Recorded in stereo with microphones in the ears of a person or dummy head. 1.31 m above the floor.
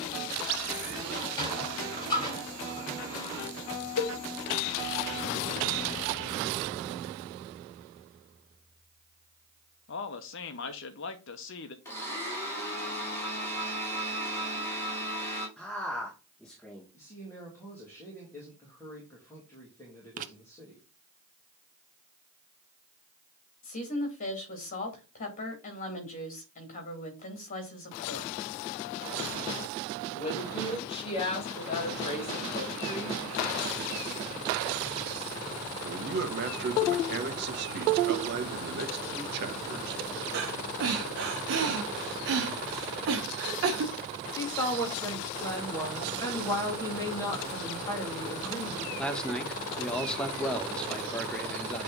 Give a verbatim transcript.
All the same, I should like to see the... Ah! He screamed. You see, in Mariposa, shaving isn't the hurried, perfunctory thing that it is in the city. Season the fish with salt, pepper, and lemon juice, and cover with thin slices of pork. What did you? She asked without embracing poetry. When you have mastered the mechanics of speech outlined in the next few chapters. He saw what Drake's plan was, and while he may not have entirely agreed... Last night, we all slept well in spite of our great anxiety.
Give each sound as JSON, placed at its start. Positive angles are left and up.
{"t": 1.1, "sound": "a sliding door", "side_deg": 25, "distance_m": 3.5}
{"t": 4.0, "sound": "a cowbell", "side_deg": 80, "distance_m": 0.9}
{"t": 9.9, "sound": "a man speaking", "side_deg": 60, "distance_m": 0.9}
{"t": 11.8, "sound": "a blender", "side_deg": 15, "distance_m": 3.0}
{"t": 15.6, "sound": "a man speaking", "side_deg": 5, "distance_m": 2.0}
{"t": 16.9, "sound": "a man speaking", "side_deg": 15, "distance_m": 2.0}
{"t": 20.2, "sound": "writing", "side_deg": -45, "distance_m": 0.5}
{"t": 23.6, "sound": "a woman speaking", "side_deg": 40, "distance_m": 2.0}
{"t": 30.1, "sound": "a woman speaking", "side_deg": 30, "distance_m": 3.0}
{"t": 35.8, "sound": "a man speaking", "side_deg": -60, "distance_m": 1.2}
{"t": 40.3, "sound": "breathing", "side_deg": -55, "distance_m": 0.9}
{"t": 44.4, "sound": "a woman speaking", "side_deg": 20, "distance_m": 2.5}
{"t": 49.0, "sound": "a man speaking", "side_deg": 5, "distance_m": 1.0}